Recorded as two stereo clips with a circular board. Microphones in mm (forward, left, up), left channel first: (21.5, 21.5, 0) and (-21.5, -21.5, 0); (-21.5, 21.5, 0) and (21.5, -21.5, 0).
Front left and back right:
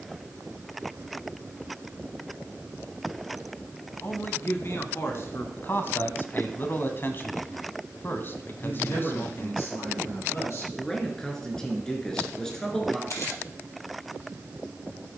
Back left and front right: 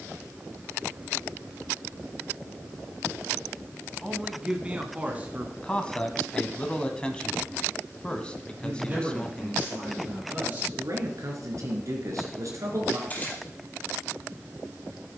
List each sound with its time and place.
4.0 s a man speaking: 35° left, 1.8 m; by 5.5 s 10° left, 2.5 m
5.6 s a man speaking: 70° left, 1.4 m
8.6 s a man speaking: 15° left, 7.5 m
10.8 s a man speaking: 35° right, 3 m
13.1 s a camera shutter: 75° left, 5 m